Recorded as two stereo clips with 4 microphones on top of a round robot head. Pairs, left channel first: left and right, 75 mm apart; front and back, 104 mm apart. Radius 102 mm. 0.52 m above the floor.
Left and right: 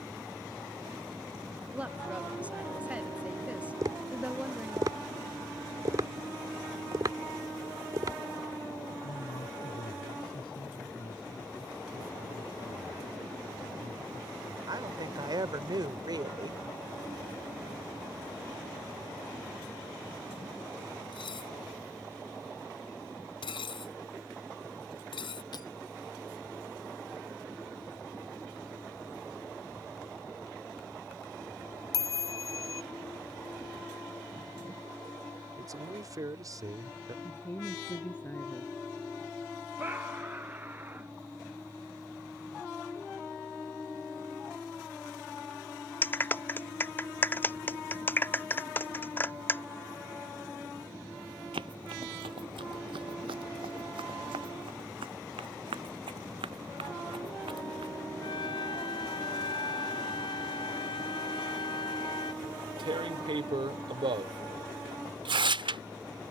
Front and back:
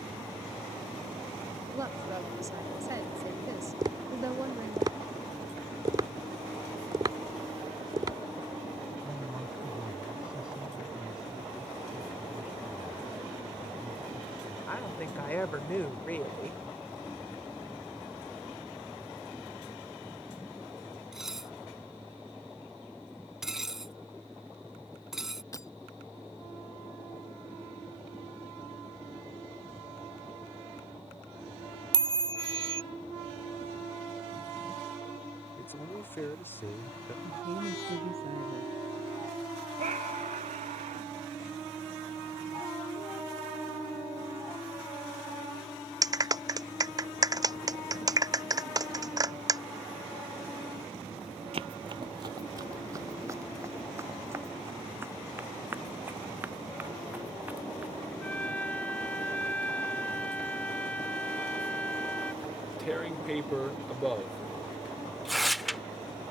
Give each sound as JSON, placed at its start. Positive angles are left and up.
{"t": 1.7, "sound": "a woman speaking", "azimuth_deg": -150}
{"t": 3.8, "sound": "tapping", "azimuth_deg": -130}
{"t": 9.0, "sound": "a man speaking", "azimuth_deg": 100}
{"t": 14.7, "sound": "a woman speaking", "azimuth_deg": -70}
{"t": 21.1, "sound": "dishes clattering", "azimuth_deg": 95}
{"t": 25.5, "sound": "breaking glass", "azimuth_deg": 60}
{"t": 31.9, "sound": "a chime", "azimuth_deg": 140}
{"t": 35.6, "sound": "a man speaking", "azimuth_deg": -65}
{"t": 37.2, "sound": "a woman speaking", "azimuth_deg": 160}
{"t": 39.8, "sound": "a scream", "azimuth_deg": -160}
{"t": 46.0, "sound": "a clap", "azimuth_deg": 145}
{"t": 51.5, "sound": "running footsteps", "azimuth_deg": -130}
{"t": 58.2, "sound": "a flute", "azimuth_deg": 80}
{"t": 62.4, "sound": "tearing paper", "azimuth_deg": -90}